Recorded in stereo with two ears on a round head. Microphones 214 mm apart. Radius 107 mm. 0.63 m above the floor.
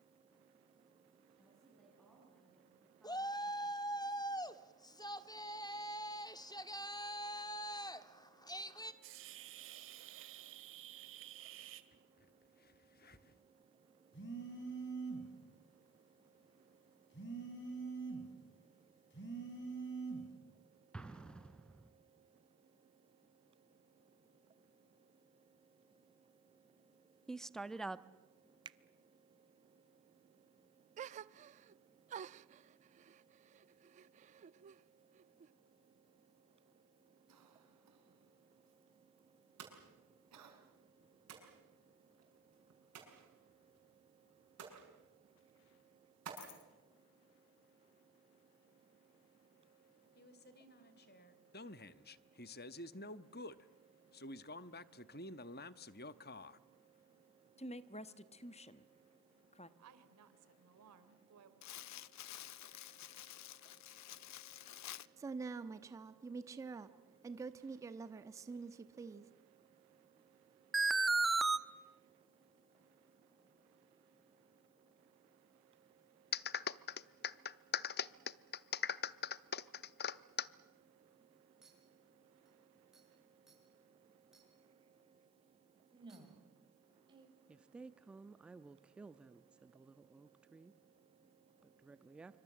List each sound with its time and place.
1.4 s a woman speaking: 5° left (ahead or behind), 6 m
3.0 s a shout: 15° left (ahead or behind), 1.2 m
9.0 s a hiss: 55° right (ahead or behind), 1.7 m
11.9 s a crack: 40° left (ahead or behind), 0.8 m
14.1 s a phone buzzing: 50° left (ahead or behind), 5.5 m
20.9 s an explosion: 5° left (ahead or behind), 1.8 m
27.3 s a woman speaking: centre (ahead or behind), 0.6 m
28.6 s a finger snap: 20° right (ahead or behind), 0.5 m
31.0 s a gasp: 30° right (ahead or behind), 0.5 m
37.3 s a cough: 80° right, 6 m
39.6 s hammering: 65° right (ahead or behind), 7 m
46.4 s a dropped coin: 70° left (ahead or behind), 2.0 m
50.1 s a woman speaking: 45° left (ahead or behind), 2.5 m
51.5 s a man speaking: 40° left (ahead or behind), 0.8 m
57.6 s a woman speaking: 25° left (ahead or behind), 0.8 m
59.8 s a woman speaking: 70° right (ahead or behind), 2.5 m
61.6 s crumpling: 75° left (ahead or behind), 0.5 m
65.2 s a woman speaking: 15° right (ahead or behind), 0.9 m
70.7 s an alarm: centre (ahead or behind), 0.8 m
76.3 s a clap: 45° left (ahead or behind), 0.5 m
81.6 s a clink: centre (ahead or behind), 6 m
85.9 s a woman speaking: 20° right (ahead or behind), 4.5 m
87.5 s a woman speaking: 5° right (ahead or behind), 0.6 m